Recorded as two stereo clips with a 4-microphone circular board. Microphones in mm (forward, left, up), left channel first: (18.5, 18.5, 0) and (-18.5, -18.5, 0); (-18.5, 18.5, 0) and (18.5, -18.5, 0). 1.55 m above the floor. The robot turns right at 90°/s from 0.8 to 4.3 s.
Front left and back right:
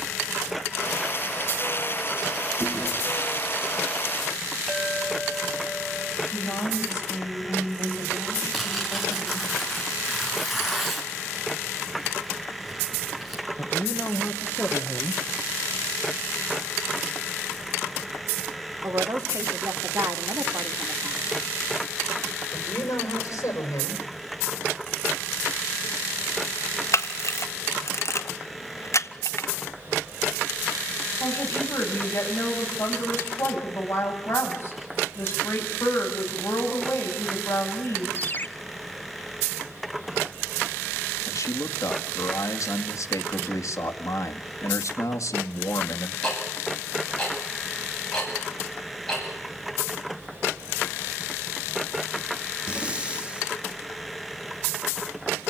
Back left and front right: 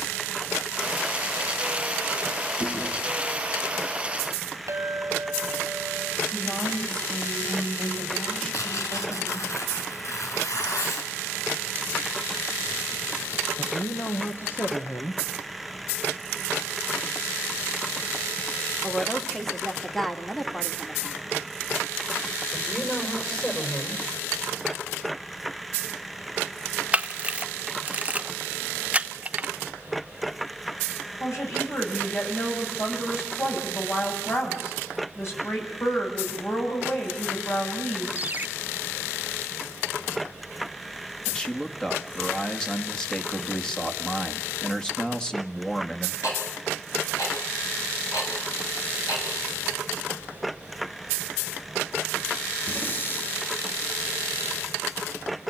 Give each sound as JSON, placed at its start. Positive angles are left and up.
{"t": 2.6, "sound": "chewing", "azimuth_deg": -60, "distance_m": 6.0}
{"t": 4.7, "sound": "a clink", "azimuth_deg": -50, "distance_m": 1.7}
{"t": 6.2, "sound": "a woman speaking", "azimuth_deg": 75, "distance_m": 9.0}
{"t": 8.5, "sound": "tearing paper", "azimuth_deg": 140, "distance_m": 5.0}
{"t": 13.6, "sound": "a man speaking", "azimuth_deg": 95, "distance_m": 1.9}
{"t": 18.8, "sound": "a woman speaking", "azimuth_deg": -140, "distance_m": 2.5}
{"t": 22.5, "sound": "a man speaking", "azimuth_deg": 70, "distance_m": 7.0}
{"t": 26.9, "sound": "a camera shutter", "azimuth_deg": 20, "distance_m": 0.8}
{"t": 31.2, "sound": "a woman speaking", "azimuth_deg": 95, "distance_m": 9.0}
{"t": 38.2, "sound": "a ringtone", "azimuth_deg": 5, "distance_m": 0.9}
{"t": 41.3, "sound": "a man speaking", "azimuth_deg": 60, "distance_m": 2.0}
{"t": 46.2, "sound": "ticking", "azimuth_deg": 120, "distance_m": 9.0}
{"t": 52.7, "sound": "breathing", "azimuth_deg": 165, "distance_m": 1.2}